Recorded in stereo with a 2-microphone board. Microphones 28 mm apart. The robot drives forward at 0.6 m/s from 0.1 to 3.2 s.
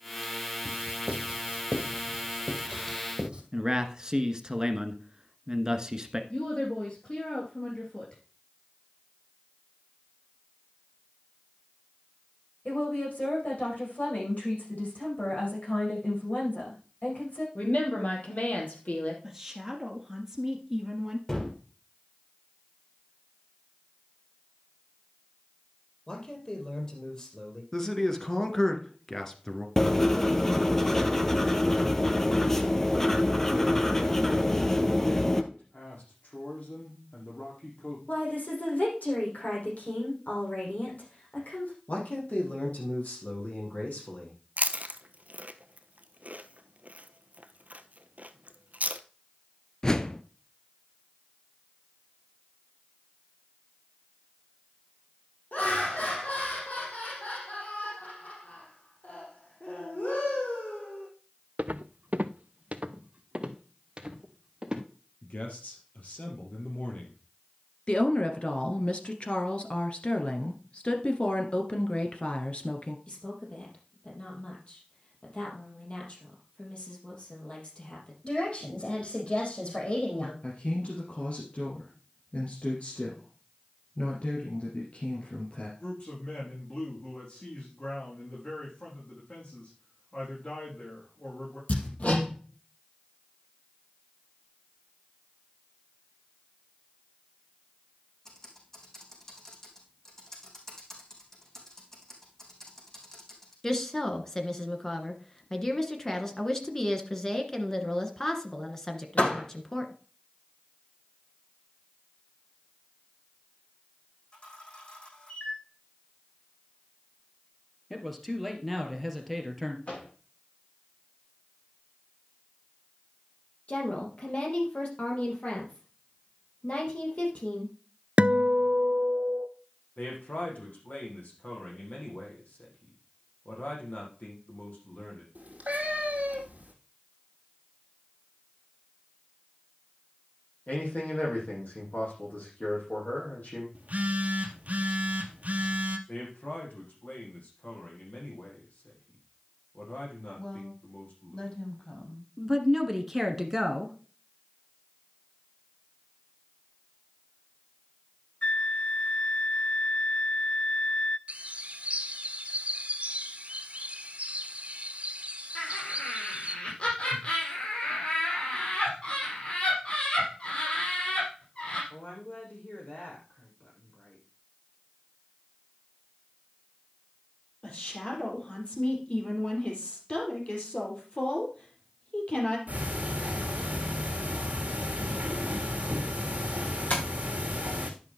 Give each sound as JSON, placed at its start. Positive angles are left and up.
{"t": 0.7, "sound": "writing", "side_deg": -65, "distance_m": 1.5}
{"t": 3.5, "sound": "a man speaking", "side_deg": -25, "distance_m": 1.2}
{"t": 6.3, "sound": "a woman speaking", "side_deg": 40, "distance_m": 7.5}
{"t": 12.7, "sound": "a woman speaking", "side_deg": 75, "distance_m": 7.0}
{"t": 17.6, "sound": "a woman speaking", "side_deg": 65, "distance_m": 3.5}
{"t": 19.2, "sound": "a woman speaking", "side_deg": 0, "distance_m": 1.5}
{"t": 21.3, "sound": "a gunshot", "side_deg": 20, "distance_m": 2.5}
{"t": 26.1, "sound": "a man speaking", "side_deg": 30, "distance_m": 3.5}
{"t": 27.7, "sound": "a man speaking", "side_deg": 20, "distance_m": 1.6}
{"t": 29.8, "sound": "writing", "side_deg": 15, "distance_m": 1.0}
{"t": 35.5, "sound": "a man speaking", "side_deg": 75, "distance_m": 5.5}
{"t": 38.1, "sound": "a woman speaking", "side_deg": 75, "distance_m": 5.5}
{"t": 41.9, "sound": "a man speaking", "side_deg": 65, "distance_m": 4.5}
{"t": 44.6, "sound": "chewing", "side_deg": -70, "distance_m": 0.7}
{"t": 49.8, "sound": "a whoosh", "side_deg": 25, "distance_m": 0.6}
{"t": 55.5, "sound": "laughter", "side_deg": 75, "distance_m": 4.5}
{"t": 61.6, "sound": "footsteps", "side_deg": -70, "distance_m": 0.6}
{"t": 65.2, "sound": "a man speaking", "side_deg": 65, "distance_m": 3.5}
{"t": 67.9, "sound": "a woman speaking", "side_deg": 45, "distance_m": 1.6}
{"t": 73.1, "sound": "a woman speaking", "side_deg": 55, "distance_m": 4.0}
{"t": 78.2, "sound": "a woman speaking", "side_deg": 45, "distance_m": 4.0}
{"t": 80.4, "sound": "a man speaking", "side_deg": 50, "distance_m": 2.5}
{"t": 85.8, "sound": "a man speaking", "side_deg": 55, "distance_m": 6.0}
{"t": 91.7, "sound": "hammering", "side_deg": 55, "distance_m": 3.5}
{"t": 98.2, "sound": "typing on a keyboard", "side_deg": 20, "distance_m": 3.5}
{"t": 103.6, "sound": "a woman speaking", "side_deg": 20, "distance_m": 1.6}
{"t": 109.2, "sound": "a door slam", "side_deg": 65, "distance_m": 3.5}
{"t": 114.3, "sound": "a camera shutter", "side_deg": 45, "distance_m": 7.0}
{"t": 117.9, "sound": "a man speaking", "side_deg": 5, "distance_m": 2.0}
{"t": 119.9, "sound": "a microwave", "side_deg": 60, "distance_m": 6.0}
{"t": 123.7, "sound": "a woman speaking", "side_deg": 55, "distance_m": 3.5}
{"t": 128.2, "sound": "a guitar", "side_deg": -50, "distance_m": 0.5}
{"t": 130.0, "sound": "a man speaking", "side_deg": 65, "distance_m": 4.5}
{"t": 135.3, "sound": "a cat meowing", "side_deg": -70, "distance_m": 2.0}
{"t": 140.7, "sound": "a man speaking", "side_deg": 70, "distance_m": 5.5}
{"t": 143.8, "sound": "a phone buzzing", "side_deg": -65, "distance_m": 1.3}
{"t": 146.1, "sound": "a man speaking", "side_deg": 70, "distance_m": 5.5}
{"t": 150.4, "sound": "a woman speaking", "side_deg": 35, "distance_m": 4.5}
{"t": 152.4, "sound": "a woman speaking", "side_deg": -5, "distance_m": 1.1}
{"t": 158.4, "sound": "a flute", "side_deg": 45, "distance_m": 0.6}
{"t": 161.3, "sound": "a bird", "side_deg": -55, "distance_m": 0.8}
{"t": 165.6, "sound": "laughter", "side_deg": 45, "distance_m": 5.5}
{"t": 171.9, "sound": "a woman speaking", "side_deg": 75, "distance_m": 6.0}
{"t": 177.6, "sound": "a woman speaking", "side_deg": 45, "distance_m": 4.0}
{"t": 182.7, "sound": "ticking", "side_deg": -60, "distance_m": 2.0}
{"t": 186.9, "sound": "tapping", "side_deg": 70, "distance_m": 4.5}